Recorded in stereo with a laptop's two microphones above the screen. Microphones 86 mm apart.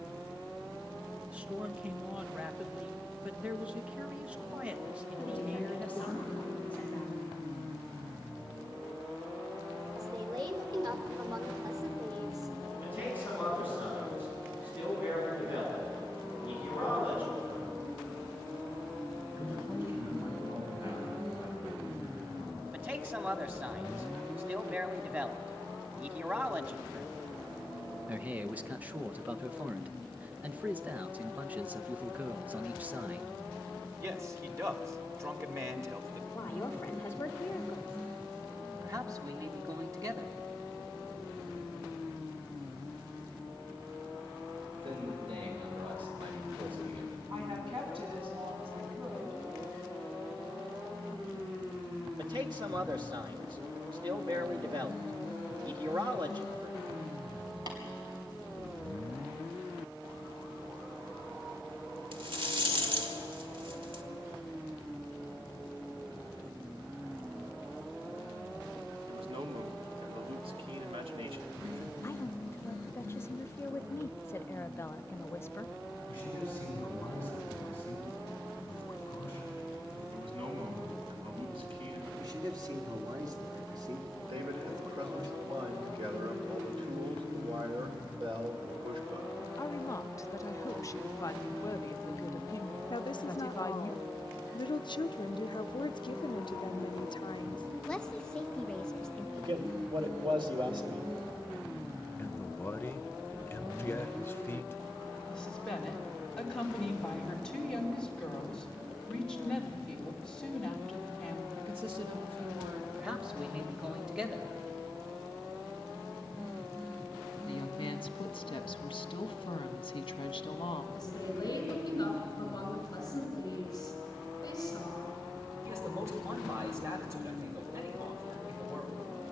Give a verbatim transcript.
The storm came on rapidly, but there was a curious quietness in the air that followed. As they lay looking up among the pleasant waves, And take some other signs, still barely developed. Meteorology, Could you please repeat all the paragraphs back to me? but take some other signs, still barely developed. Meteorology crew. Her hair was cut short above her forehead and frizzed out in bunches of little curls on each side. Yes, he does. Drunken man tells the Why, your friend has worked miracles. Perhaps we may be going together. Then the dame under us might also be together. I have kept it as long as I could. But take some other signs, still barely developed. Meteorology crew. There was no moon, and the Luke's keen imagination. I don't want to let the Duchess interfere with me, said Arabella in a whisper. You should have seen the wisest thing to say before caution. There was no moon, and the Luke's keen You should have seen how wisely I proceeded. David had crouched the line to gather up all the tools, the wire, the bell, and the push button. I remarked that I hope she would find me worthy of her good opinion. Now this is but not if I all. Knew... Little children do have words given into them many times. Leslie's safety razors in Forget what it was you asked me. And the body empty at his feet. Missus Bennet, accompanied by her two youngest girls, reached Netherfield soon after the family. It consisted of a few words. Perhaps we may be going together. The young man's footsteps were still firm as he trudged along. As they lay looking up among the pleasant leaves, they saw. He has the most unbiased attitude, I think, of any author in the world.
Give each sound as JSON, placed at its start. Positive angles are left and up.
{"t": 1.3, "sound": "a man speaking", "side_deg": -15, "distance_m": 1.0}
{"t": 5.2, "sound": "a woman speaking", "side_deg": 15, "distance_m": 6.5}
{"t": 9.9, "sound": "a woman speaking", "side_deg": -45, "distance_m": 3.0}
{"t": 12.8, "sound": "a man speaking", "side_deg": -20, "distance_m": 9.0}
{"t": 19.4, "sound": "a man speaking", "side_deg": -30, "distance_m": 6.0}
{"t": 22.7, "sound": "a man speaking", "side_deg": -20, "distance_m": 2.0}
{"t": 28.1, "sound": "a man speaking", "side_deg": -15, "distance_m": 0.7}
{"t": 34.0, "sound": "a man speaking", "side_deg": -30, "distance_m": 2.0}
{"t": 36.3, "sound": "a woman speaking", "side_deg": 25, "distance_m": 2.0}
{"t": 38.8, "sound": "a man speaking", "side_deg": -40, "distance_m": 1.8}
{"t": 44.7, "sound": "a man speaking", "side_deg": -80, "distance_m": 3.5}
{"t": 47.3, "sound": "a woman speaking", "side_deg": -80, "distance_m": 7.5}
{"t": 52.2, "sound": "a man speaking", "side_deg": -55, "distance_m": 1.8}
{"t": 57.7, "sound": "tapping", "side_deg": -55, "distance_m": 3.0}
{"t": 62.1, "sound": "a rattle", "side_deg": -70, "distance_m": 1.6}
{"t": 69.1, "sound": "a man speaking", "side_deg": -80, "distance_m": 1.6}
{"t": 72.0, "sound": "a woman speaking", "side_deg": 25, "distance_m": 0.5}
{"t": 76.1, "sound": "a man speaking", "side_deg": 25, "distance_m": 7.0}
{"t": 80.1, "sound": "a man speaking", "side_deg": -80, "distance_m": 5.0}
{"t": 82.2, "sound": "a man speaking", "side_deg": -45, "distance_m": 2.5}
{"t": 84.3, "sound": "a man speaking", "side_deg": -70, "distance_m": 3.5}
{"t": 89.6, "sound": "a woman speaking", "side_deg": 35, "distance_m": 0.5}
{"t": 92.9, "sound": "a woman speaking", "side_deg": 60, "distance_m": 0.7}
{"t": 97.9, "sound": "a woman speaking", "side_deg": 10, "distance_m": 0.5}
{"t": 99.4, "sound": "a man speaking", "side_deg": -60, "distance_m": 3.0}
{"t": 102.2, "sound": "a man speaking", "side_deg": 25, "distance_m": 0.8}
{"t": 105.3, "sound": "a woman speaking", "side_deg": 10, "distance_m": 2.5}
{"t": 111.5, "sound": "a woman speaking", "side_deg": -70, "distance_m": 2.0}
{"t": 113.0, "sound": "a man speaking", "side_deg": -10, "distance_m": 2.0}
{"t": 117.5, "sound": "a woman speaking", "side_deg": 65, "distance_m": 1.2}
{"t": 121.0, "sound": "a woman speaking", "side_deg": 40, "distance_m": 5.0}
{"t": 125.6, "sound": "a man speaking", "side_deg": -30, "distance_m": 3.5}